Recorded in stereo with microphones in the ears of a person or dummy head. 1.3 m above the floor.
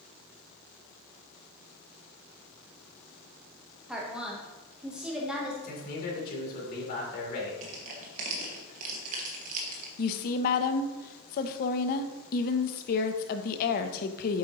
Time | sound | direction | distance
3.9 | a woman speaking | 5° right (ahead or behind) | 1.3 m
5.6 | a man speaking | 50° left (ahead or behind) | 3.5 m
7.6 | crushing | 45° right (ahead or behind) | 1.9 m
10.0 | a woman speaking | 50° left (ahead or behind) | 0.9 m